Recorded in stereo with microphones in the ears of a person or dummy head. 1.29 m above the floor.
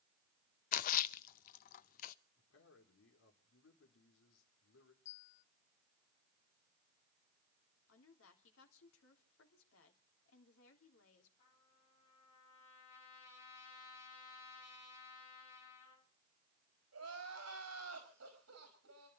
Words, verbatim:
A parody of Euripides' lyric. Under that he got some turf for his bed, and there he lay as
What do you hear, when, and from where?
0.7 s a splash: 55° left (ahead or behind), 0.7 m
2.4 s a man speaking: 75° left (ahead or behind), 3.5 m
5.0 s a bell: 65° left (ahead or behind), 2.5 m
7.9 s a woman speaking: 90° left, 3 m
11.4 s a trumpet: 35° left (ahead or behind), 5.5 m
16.9 s crying: 80° right, 5.5 m